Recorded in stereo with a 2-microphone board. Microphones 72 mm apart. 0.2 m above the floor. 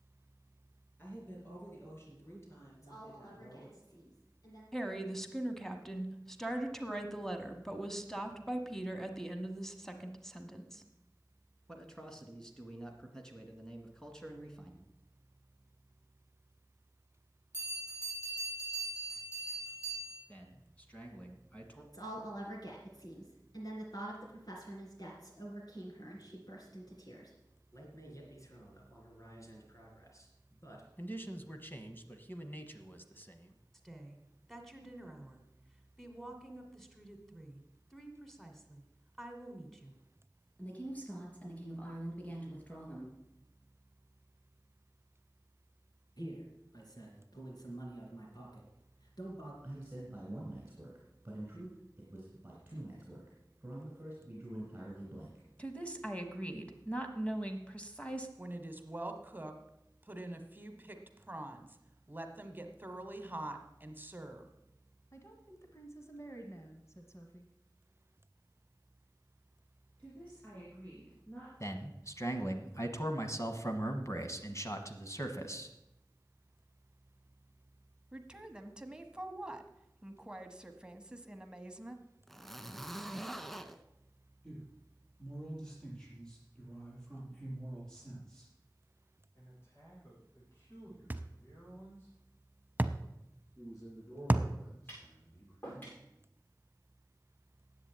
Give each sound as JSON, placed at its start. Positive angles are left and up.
{"t": 1.0, "sound": "a woman speaking", "side_deg": 25, "distance_m": 4.0}
{"t": 2.8, "sound": "a woman speaking", "side_deg": 55, "distance_m": 6.0}
{"t": 4.7, "sound": "a woman speaking", "side_deg": 5, "distance_m": 1.2}
{"t": 11.7, "sound": "a man speaking", "side_deg": 10, "distance_m": 2.0}
{"t": 17.5, "sound": "a bell", "side_deg": 35, "distance_m": 6.0}
{"t": 20.3, "sound": "a man speaking", "side_deg": 20, "distance_m": 1.8}
{"t": 21.9, "sound": "a woman speaking", "side_deg": 65, "distance_m": 3.0}
{"t": 27.7, "sound": "a man speaking", "side_deg": 45, "distance_m": 3.5}
{"t": 31.0, "sound": "a man speaking", "side_deg": 25, "distance_m": 1.2}
{"t": 33.7, "sound": "a woman speaking", "side_deg": 5, "distance_m": 1.9}
{"t": 40.6, "sound": "a woman speaking", "side_deg": 20, "distance_m": 3.0}
{"t": 46.2, "sound": "a man speaking", "side_deg": 65, "distance_m": 3.5}
{"t": 49.6, "sound": "a man speaking", "side_deg": -20, "distance_m": 3.0}
{"t": 55.6, "sound": "a woman speaking", "side_deg": 15, "distance_m": 1.2}
{"t": 58.4, "sound": "a woman speaking", "side_deg": -25, "distance_m": 1.2}
{"t": 65.1, "sound": "a woman speaking", "side_deg": 40, "distance_m": 1.4}
{"t": 70.0, "sound": "a woman speaking", "side_deg": 15, "distance_m": 3.5}
{"t": 71.6, "sound": "a man speaking", "side_deg": 40, "distance_m": 1.2}
{"t": 78.1, "sound": "a woman speaking", "side_deg": -10, "distance_m": 1.1}
{"t": 82.3, "sound": "a zipper", "side_deg": 5, "distance_m": 0.7}
{"t": 84.4, "sound": "a man speaking", "side_deg": 10, "distance_m": 5.5}
{"t": 89.3, "sound": "a man speaking", "side_deg": 30, "distance_m": 9.0}
{"t": 91.1, "sound": "a thud", "side_deg": -25, "distance_m": 0.6}
{"t": 93.6, "sound": "a man speaking", "side_deg": 20, "distance_m": 6.5}
{"t": 94.9, "sound": "tapping", "side_deg": 25, "distance_m": 9.5}